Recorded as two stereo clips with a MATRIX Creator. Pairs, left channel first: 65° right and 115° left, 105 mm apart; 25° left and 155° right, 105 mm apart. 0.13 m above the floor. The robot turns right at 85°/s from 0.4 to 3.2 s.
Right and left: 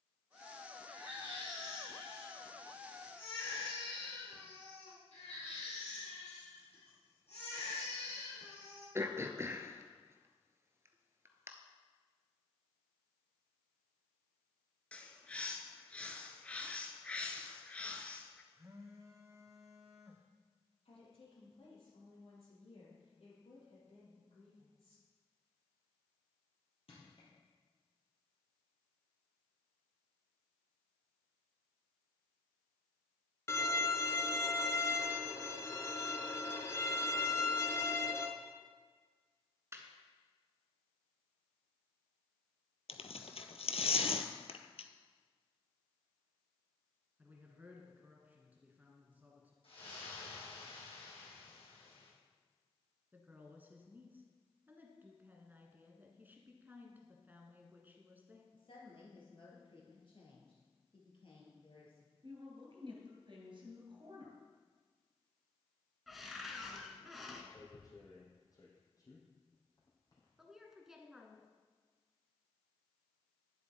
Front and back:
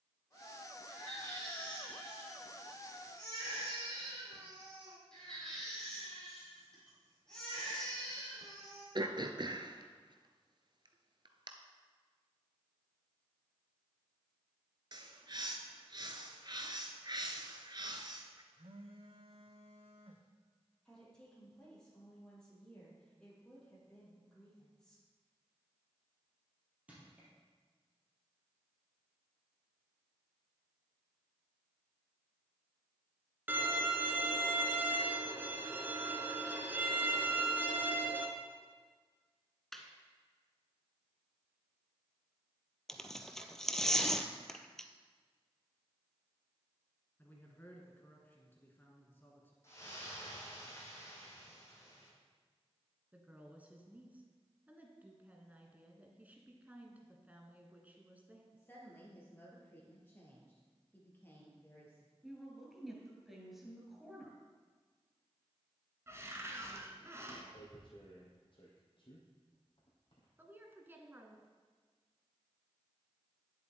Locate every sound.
0.9 s a baby crying: 30° left, 4.5 m; by 5.0 s 135° right, 4.5 m
5.1 s a baby crying: 60° right, 4 m
8.9 s throat clearing: 175° left, 0.8 m
14.9 s a bird: 140° right, 0.9 m
18.5 s a phone buzzing: 175° left, 1.2 m
20.9 s a woman speaking: 60° right, 4 m
26.9 s crushing: 80° right, 4 m
33.5 s a violin: 100° right, 0.9 m
39.7 s laughter: 105° left, 1.1 m
42.9 s tearing paper: 65° right, 0.6 m
47.2 s a man speaking: 65° left, 1.6 m
49.6 s a splash: 40° right, 3 m
53.1 s a woman speaking: 155° left, 1.1 m
58.5 s a woman speaking: 45° right, 3 m
62.2 s a woman speaking: 120° left, 2 m
66.1 s a cupboard door: 160° right, 1.2 m
67.5 s tearing paper: 15° right, 2.5 m
70.4 s a woman speaking: 170° right, 1.1 m